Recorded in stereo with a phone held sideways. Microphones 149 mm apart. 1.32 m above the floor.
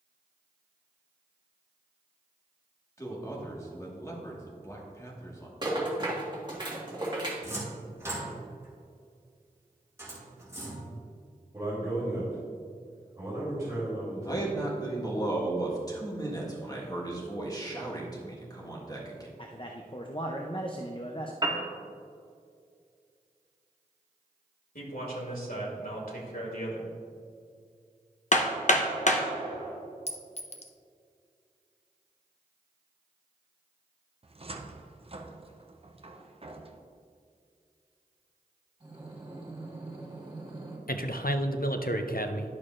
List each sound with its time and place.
3.0 s a man speaking: 20° left (ahead or behind), 1.6 m
5.6 s a rattle: 30° right (ahead or behind), 1.5 m
7.4 s a cupboard door: 20° right (ahead or behind), 2 m
11.5 s a man speaking: 25° right (ahead or behind), 3 m
14.2 s a man speaking: 25° left (ahead or behind), 1.4 m
19.4 s a man speaking: 35° left (ahead or behind), 0.5 m
21.4 s a piano: 25° right (ahead or behind), 1.0 m
24.8 s a man speaking: 75° left (ahead or behind), 2 m
28.3 s hammering: 55° left (ahead or behind), 0.8 m
30.1 s a clink: 45° left (ahead or behind), 0.5 m
34.2 s a cupboard door: 40° right (ahead or behind), 0.6 m
38.8 s breathing: 35° right (ahead or behind), 1.8 m
40.9 s a man speaking: 75° left (ahead or behind), 0.6 m